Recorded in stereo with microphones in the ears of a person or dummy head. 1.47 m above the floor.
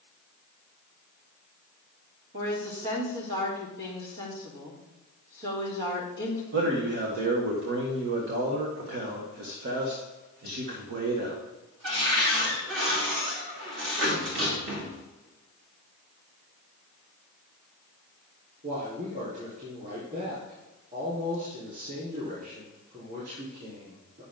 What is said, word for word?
For as the senses are to things sensible, so is our intellect. The letter you have there would bring you a dollar a pound as fast as you could weigh it out. Why, we are drifting right back, almost in the same direction from which we came.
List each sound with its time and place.
2.3 s a woman speaking: 50° right (ahead or behind), 3 m
6.5 s a man speaking: 60° right (ahead or behind), 1.3 m
11.8 s a cupboard door: 80° right, 2.5 m
18.6 s a man speaking: 55° right (ahead or behind), 4 m